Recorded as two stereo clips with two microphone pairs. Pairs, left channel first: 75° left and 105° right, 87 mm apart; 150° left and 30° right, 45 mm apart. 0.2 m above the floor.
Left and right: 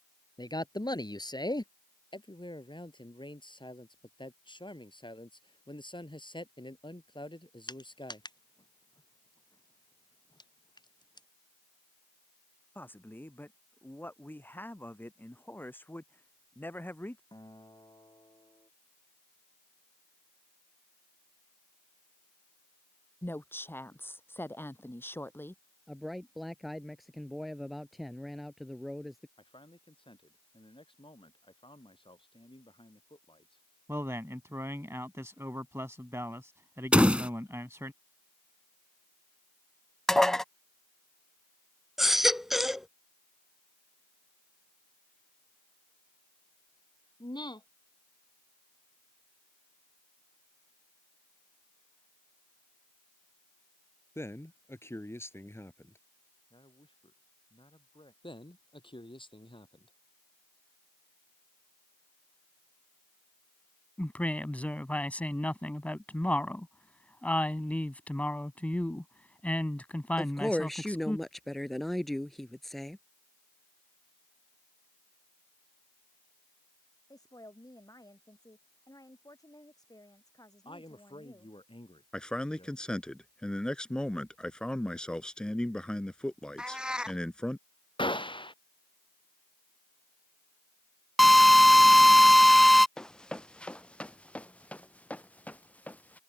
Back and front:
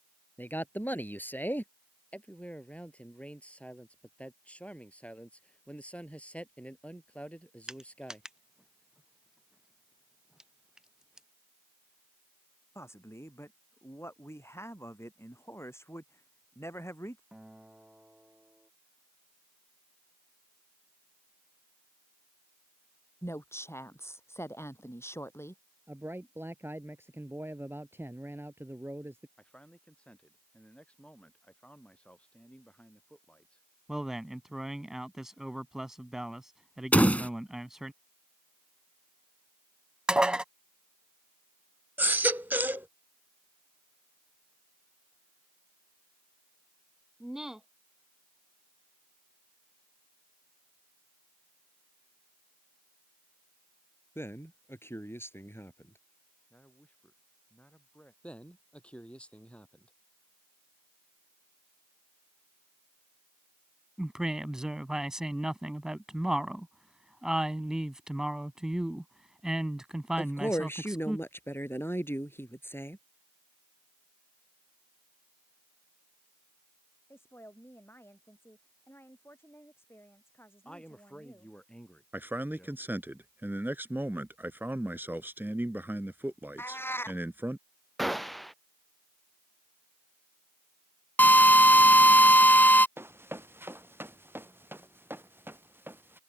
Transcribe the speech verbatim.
They got the money, you say? Everywhere around him reigns silence, but that charming silence when the sun has set in an unclouded azure sky. Possibly, but what we have of it in Horace would never have reached. No chance, said Anthony shortly. A bright, black-eyed Mexican boy of about ten ran out to the road as the... I finally consented, and the next moment I found myself standing behind the footlights. Well then, in throwing out this overplus of ballast at a given moment, I am certain... Ne. Then, a curious thing happened. Not a whisper, not a breath. Then, a curious thing happened. Pray observe I say nothing about tomorrow. I leave tomorrow to you, and confine myself... Of course, myself you know much better than I do, he would say. They spoiled me in my infancy, and my unfortunate experience causes me I am to afraid you. you are angry. I finally yeah. consented, and the next moment I found myself standing behind the footlights, and in front...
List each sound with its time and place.
0.4 s a man speaking: 110° left
2.1 s a man speaking: 90° left
7.7 s crushing: 45° left
12.8 s a man speaking: 145° left
17.3 s a guitar: 40° left
23.2 s a woman speaking: 140° left
25.9 s a man speaking: 15° right
29.4 s a man speaking: 85° left
33.9 s a man speaking: 105° right
36.9 s a door slam: 175° right
40.1 s dishes clattering: 5° right
42.0 s a baby crying: 20° right
47.2 s a woman speaking: 45° left
54.1 s a man speaking: 135° left
56.5 s a man speaking: 90° left
58.2 s a man speaking: 85° left
64.0 s a woman speaking: 25° left
70.2 s a woman speaking: 165° left
77.1 s a woman speaking: 120° left
80.7 s a man speaking: 80° left
82.1 s a man speaking: straight ahead
86.6 s a cat meowing: straight behind
88.0 s a gunshot: 60° left
91.2 s a drill: 165° left
93.0 s running footsteps: 5° right; by 96.2 s 5° left